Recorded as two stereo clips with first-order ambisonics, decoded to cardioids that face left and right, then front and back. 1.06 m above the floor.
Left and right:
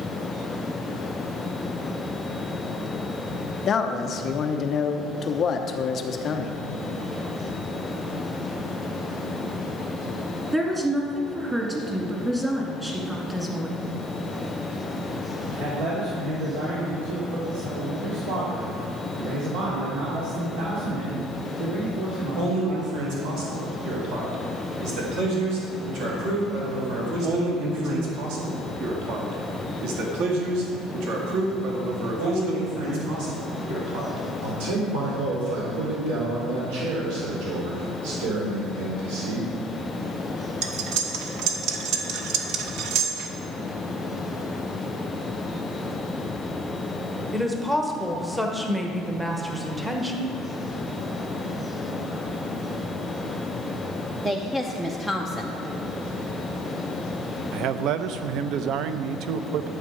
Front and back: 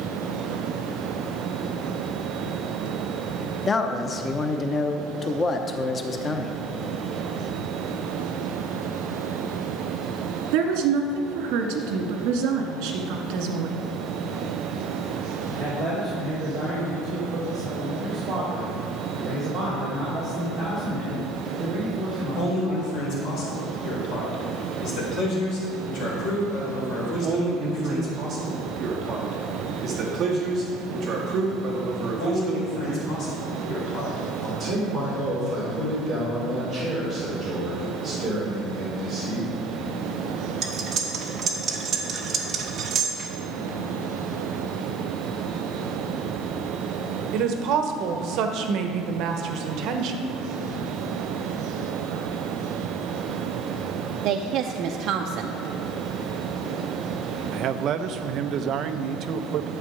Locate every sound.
3.7 s a man speaking: 60° left, 0.7 m
10.5 s a woman speaking: 170° right, 1.6 m
15.5 s a man speaking: 95° right, 3 m
22.1 s a man speaking: 45° right, 3.5 m
27.0 s a man speaking: 120° right, 2.0 m
32.0 s a man speaking: 60° right, 5 m
34.4 s a man speaking: 90° right, 3.5 m
40.6 s cutlery clinking: 120° right, 1.0 m
47.3 s a woman speaking: straight behind, 1.0 m
54.2 s a woman speaking: 175° right, 0.5 m
57.5 s a man speaking: 130° right, 0.6 m